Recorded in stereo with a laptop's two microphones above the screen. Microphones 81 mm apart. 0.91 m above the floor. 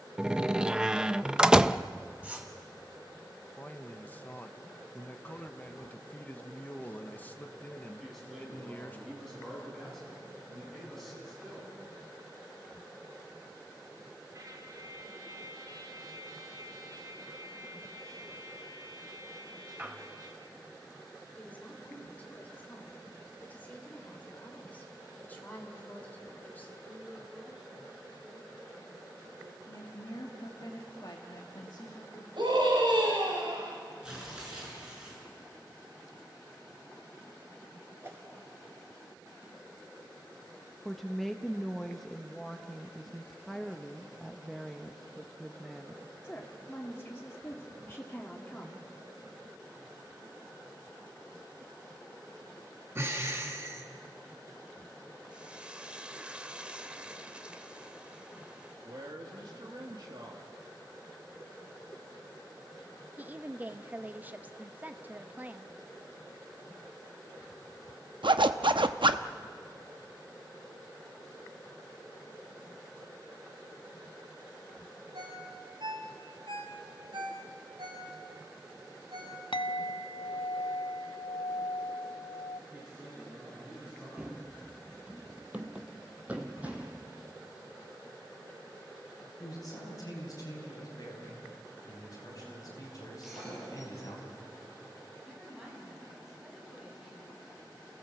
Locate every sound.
0.2 s a door slam: 10° right (ahead or behind), 0.6 m
2.2 s a whoosh: 15° right (ahead or behind), 3 m
3.6 s a man speaking: 20° left (ahead or behind), 1.0 m
8.0 s a man speaking: centre (ahead or behind), 8 m
14.3 s a trumpet: 50° right (ahead or behind), 2.5 m
19.8 s a squeak: 15° right (ahead or behind), 3.5 m
21.4 s a woman speaking: 20° left (ahead or behind), 3 m
26.8 s a woman speaking: 15° right (ahead or behind), 7 m
29.7 s a woman speaking: 55° left (ahead or behind), 2 m
32.4 s a scream: 75° right (ahead or behind), 4.5 m
34.0 s tearing paper: 10° right (ahead or behind), 5.5 m
38.0 s a whoosh: 30° right (ahead or behind), 3.5 m
40.9 s a woman speaking: centre (ahead or behind), 0.8 m
46.2 s a woman speaking: 20° left (ahead or behind), 2 m
53.0 s breathing: 35° right (ahead or behind), 1.6 m
55.3 s frying: 15° right (ahead or behind), 1.3 m
58.8 s a man speaking: 65° right (ahead or behind), 2.0 m
63.2 s a woman speaking: 20° right (ahead or behind), 0.6 m
68.2 s a zipper: 80° right, 0.7 m
75.1 s a ringtone: 90° right, 4.5 m
79.5 s a clink: 80° left, 0.6 m
82.7 s a man speaking: 10° right (ahead or behind), 9.5 m
84.2 s running footsteps: 15° right (ahead or behind), 0.9 m; by 87.1 s 20° right (ahead or behind), 2 m
89.4 s a man speaking: 45° left (ahead or behind), 5 m
93.2 s breaking glass: 5° right (ahead or behind), 8 m
95.2 s a woman speaking: 10° right (ahead or behind), 5.5 m